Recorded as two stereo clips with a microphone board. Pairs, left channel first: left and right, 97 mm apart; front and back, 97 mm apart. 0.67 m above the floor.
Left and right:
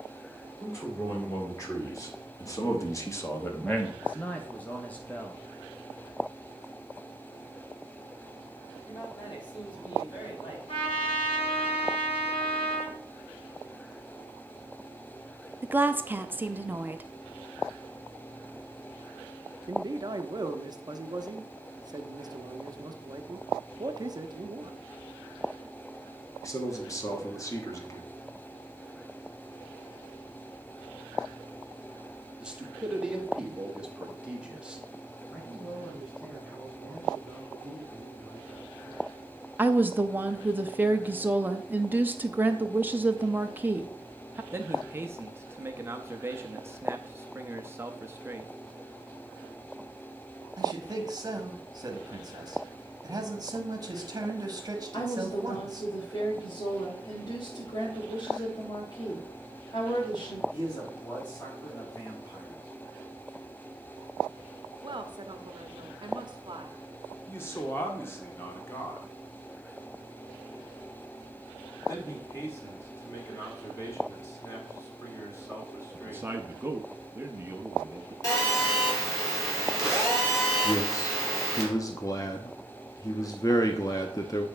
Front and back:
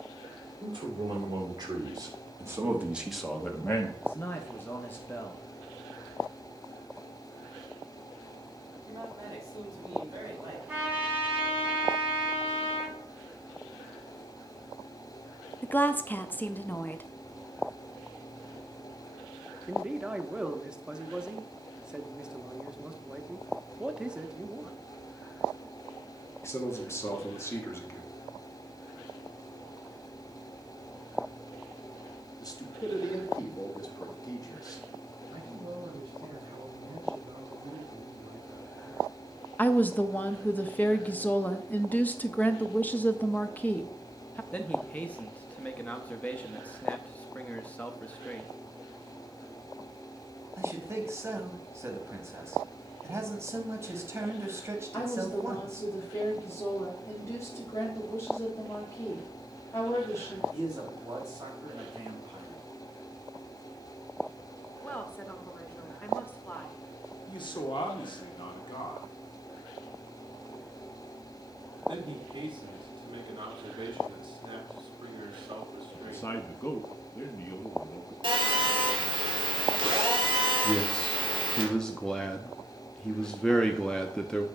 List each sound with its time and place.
0.6 s a man speaking: 145° left, 3.5 m; by 3.9 s 15° left, 1.3 m
4.0 s a man speaking: 40° left, 0.9 m
8.8 s a man speaking: 130° left, 5 m
10.7 s a trumpet: 110° left, 3.5 m
15.6 s a woman speaking: 45° right, 0.6 m
19.7 s a man speaking: 100° right, 0.7 m
26.4 s a man speaking: 50° left, 1.5 m
32.4 s a man speaking: 15° right, 1.4 m
35.3 s a man speaking: 140° left, 5.5 m
39.6 s a woman speaking: 50° right, 0.6 m
44.5 s a man speaking: 60° right, 0.7 m
50.6 s a man speaking: 125° right, 1.2 m
54.9 s a woman speaking: 60° left, 1.4 m
60.5 s a man speaking: 135° left, 3.5 m
64.8 s a woman speaking: 65° right, 1.0 m
67.3 s a man speaking: 25° left, 1.7 m
71.9 s a man speaking: 150° left, 1.6 m
75.9 s a man speaking: 40° right, 0.7 m
78.2 s a phone buzzing: 145° left, 3 m
80.6 s a man speaking: 80° left, 0.6 m